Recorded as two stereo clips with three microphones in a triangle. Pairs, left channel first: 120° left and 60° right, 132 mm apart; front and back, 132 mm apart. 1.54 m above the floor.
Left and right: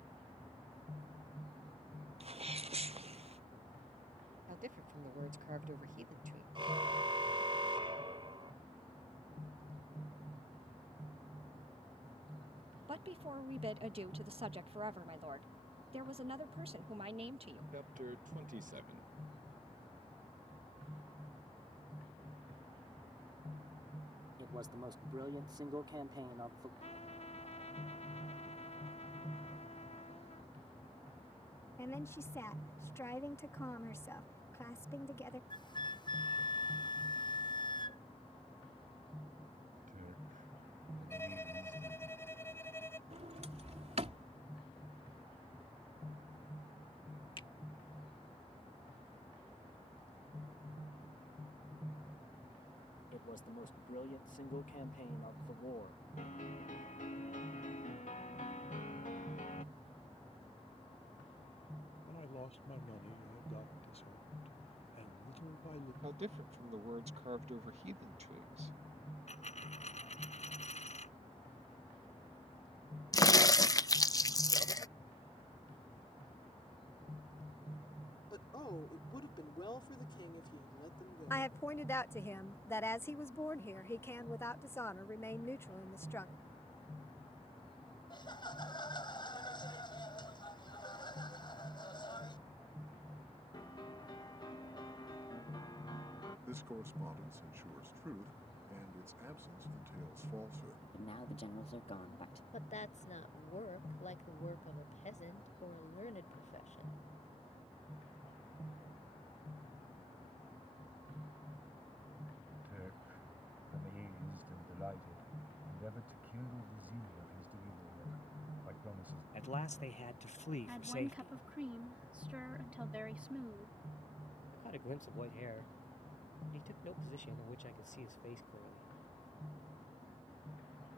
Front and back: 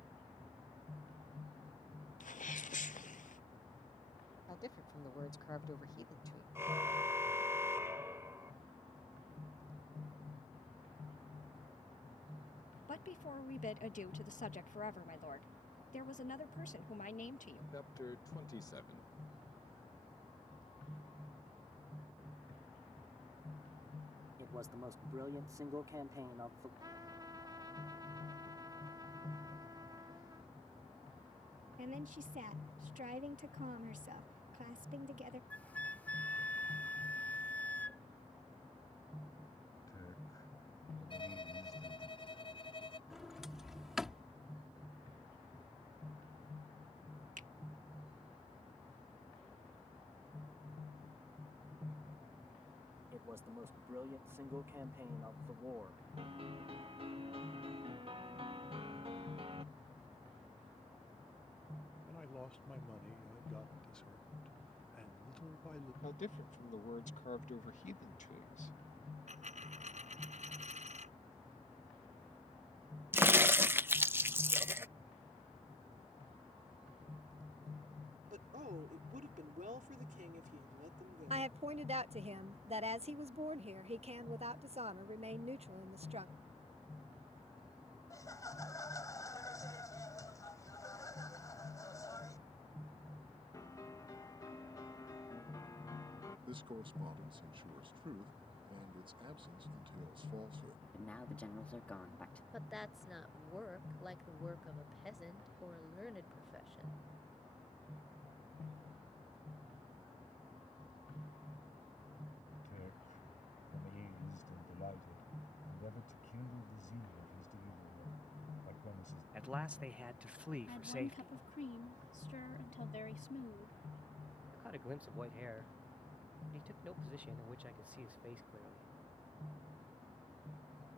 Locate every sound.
2.2 s a sneeze: 20° right
4.5 s a man speaking: 60° right
6.5 s a car horn: 110° right
12.9 s a woman speaking: 15° right
17.7 s a man speaking: 60° right
24.4 s a man speaking: 115° right
26.8 s a trumpet: 125° left
31.8 s a woman speaking: 170° right
35.5 s a flute: 75° left
39.8 s a man speaking: 65° right
41.1 s a violin: 50° left
43.1 s a sliding door: 90° right
47.4 s a finger snap: 170° left
53.1 s a man speaking: 110° left
56.2 s a piano: 135° left
62.0 s a man speaking: 85° left
66.0 s a man speaking: 25° right
69.3 s a dropped coin: 150° left
73.1 s a crack: 130° left
78.3 s a woman speaking: 175° left
81.3 s a woman speaking: 175° right
88.1 s laughter: 65° left
93.5 s a piano: 65° left
96.5 s a man speaking: 130° right
100.9 s a man speaking: 80° left
102.5 s a woman speaking: 90° left
112.5 s a man speaking: 20° left
119.3 s a man speaking: 100° left
120.7 s a woman speaking: 20° left
124.5 s a man speaking: 100° left